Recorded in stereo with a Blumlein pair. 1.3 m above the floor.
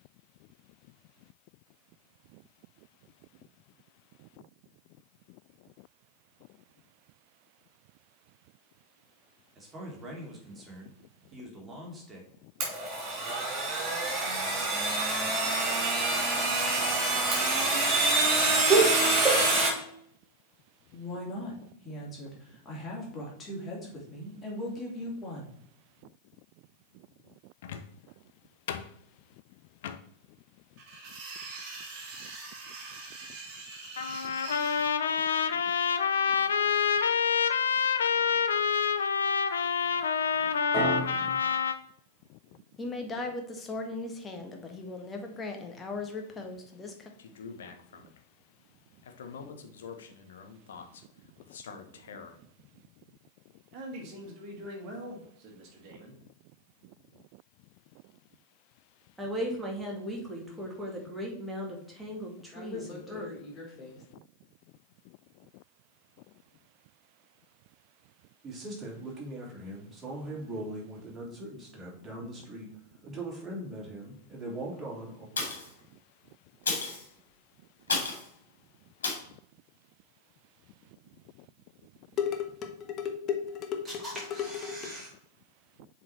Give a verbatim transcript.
As far as writing was concerned, he used a long stick Why not? He answered. I have brought two heads with me, and will give you one. He may die with the sword in his hand, but he will never grant an hour's repose to this country. She drew back from it. After a moment's absorption in her own thoughts, with a start of terror. And he seems to be doing well, said Mister Damon. I waved my hand weakly toward where the great mound of tangled trees and earth. Eager face. The assistant, looking after him, saw him rolling with an uncertain step down the street until a friend met him, and they walked on.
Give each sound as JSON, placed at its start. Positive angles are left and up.
{"t": 9.6, "sound": "a man speaking", "azimuth_deg": -20, "distance_m": 2.5}
{"t": 12.6, "sound": "a blender", "azimuth_deg": -40, "distance_m": 3.5}
{"t": 18.7, "sound": "laughter", "azimuth_deg": -15, "distance_m": 2.5}
{"t": 20.9, "sound": "a woman speaking", "azimuth_deg": 20, "distance_m": 3.5}
{"t": 27.6, "sound": "a cupboard door", "azimuth_deg": 55, "distance_m": 0.6}
{"t": 30.8, "sound": "cutlery clinking", "azimuth_deg": -40, "distance_m": 1.9}
{"t": 34.0, "sound": "a trumpet", "azimuth_deg": 70, "distance_m": 0.5}
{"t": 40.7, "sound": "a piano", "azimuth_deg": 15, "distance_m": 4.5}
{"t": 42.8, "sound": "a woman speaking", "azimuth_deg": 15, "distance_m": 1.5}
{"t": 47.2, "sound": "a man speaking", "azimuth_deg": 65, "distance_m": 1.2}
{"t": 53.7, "sound": "a man speaking", "azimuth_deg": -35, "distance_m": 2.0}
{"t": 59.2, "sound": "a woman speaking", "azimuth_deg": -10, "distance_m": 2.5}
{"t": 62.5, "sound": "a woman speaking", "azimuth_deg": 25, "distance_m": 3.5}
{"t": 68.4, "sound": "a man speaking", "azimuth_deg": -20, "distance_m": 3.5}
{"t": 75.4, "sound": "a pop", "azimuth_deg": 70, "distance_m": 2.5}
{"t": 82.2, "sound": "dishes clattering", "azimuth_deg": 30, "distance_m": 1.0}
{"t": 83.8, "sound": "a camera shutter", "azimuth_deg": -10, "distance_m": 4.0}